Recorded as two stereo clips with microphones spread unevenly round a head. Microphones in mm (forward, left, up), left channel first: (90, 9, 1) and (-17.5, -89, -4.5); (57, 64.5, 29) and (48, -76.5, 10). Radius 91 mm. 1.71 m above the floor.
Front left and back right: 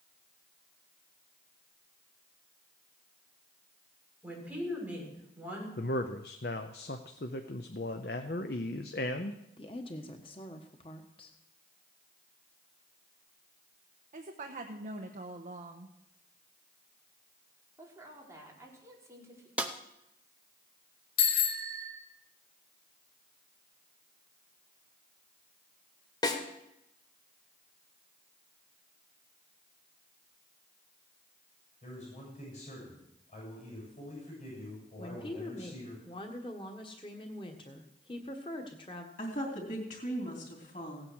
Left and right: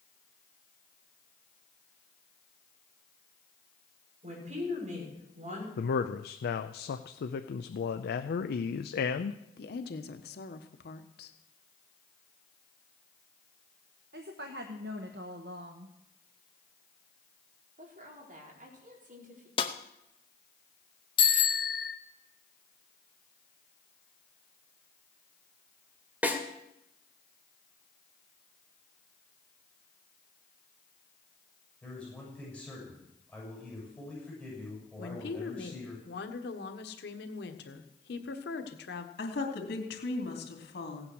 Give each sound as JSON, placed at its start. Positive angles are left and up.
{"t": 4.2, "sound": "a woman speaking", "azimuth_deg": -55, "distance_m": 6.5}
{"t": 5.8, "sound": "a man speaking", "azimuth_deg": 85, "distance_m": 0.6}
{"t": 9.6, "sound": "a woman speaking", "azimuth_deg": 105, "distance_m": 1.2}
{"t": 14.1, "sound": "a woman speaking", "azimuth_deg": -110, "distance_m": 1.1}
{"t": 17.8, "sound": "a woman speaking", "azimuth_deg": -65, "distance_m": 4.5}
{"t": 19.6, "sound": "a snare drum", "azimuth_deg": 140, "distance_m": 0.6}
{"t": 21.2, "sound": "a bicycle bell", "azimuth_deg": 35, "distance_m": 3.0}
{"t": 26.2, "sound": "a snare drum", "azimuth_deg": -10, "distance_m": 2.0}
{"t": 31.8, "sound": "a man speaking", "azimuth_deg": 5, "distance_m": 7.5}
{"t": 35.0, "sound": "a woman speaking", "azimuth_deg": 110, "distance_m": 1.4}
{"t": 39.2, "sound": "a woman speaking", "azimuth_deg": 95, "distance_m": 3.0}